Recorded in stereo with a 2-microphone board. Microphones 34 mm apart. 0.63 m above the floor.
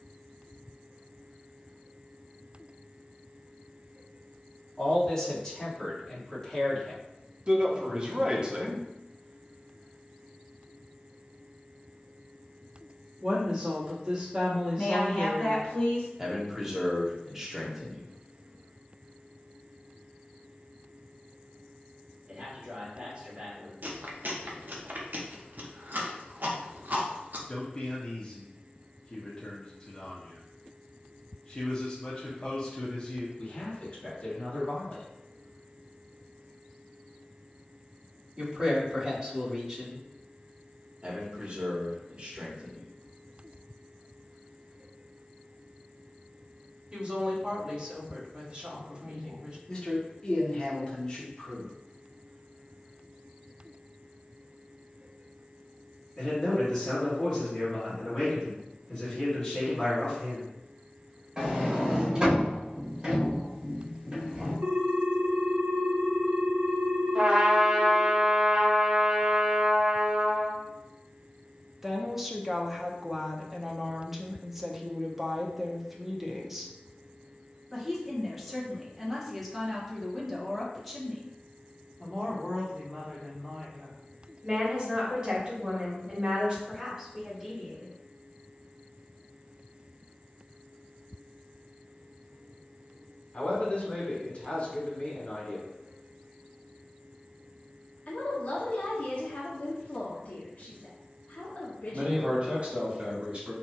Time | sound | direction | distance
4.8 | a man speaking | 15° left (ahead or behind) | 1.4 m
7.5 | a man speaking | 30° right (ahead or behind) | 0.9 m
13.2 | a woman speaking | 20° right (ahead or behind) | 1.2 m
14.8 | a woman speaking | 20° left (ahead or behind) | 1.4 m
16.2 | a man speaking | 10° right (ahead or behind) | 0.9 m
22.3 | a man speaking | 25° right (ahead or behind) | 1.5 m
23.8 | chewing | 65° right (ahead or behind) | 0.7 m
27.5 | a man speaking | 30° left (ahead or behind) | 0.6 m
33.4 | a man speaking | 40° left (ahead or behind) | 1.4 m
38.4 | a man speaking | 20° right (ahead or behind) | 1.4 m
41.0 | a man speaking | 35° right (ahead or behind) | 1.2 m
46.9 | a woman speaking | 35° right (ahead or behind) | 1.6 m
49.7 | a man speaking | 25° left (ahead or behind) | 1.3 m
56.2 | a man speaking | 10° left (ahead or behind) | 1.9 m
61.4 | a sliding door | 20° right (ahead or behind) | 1.9 m
64.6 | a ringtone | 55° right (ahead or behind) | 0.7 m
67.2 | a trumpet | 20° right (ahead or behind) | 0.8 m
71.8 | a woman speaking | 5° right (ahead or behind) | 0.5 m
77.7 | a woman speaking | centre (ahead or behind) | 0.9 m
82.0 | a man speaking | 15° right (ahead or behind) | 1.8 m
84.4 | a woman speaking | 20° right (ahead or behind) | 2.0 m
86.7 | a woman speaking | 15° right (ahead or behind) | 1.9 m
93.3 | a man speaking | 45° left (ahead or behind) | 1.4 m
98.1 | a woman speaking | 45° left (ahead or behind) | 0.8 m
101.9 | a man speaking | 30° right (ahead or behind) | 1.8 m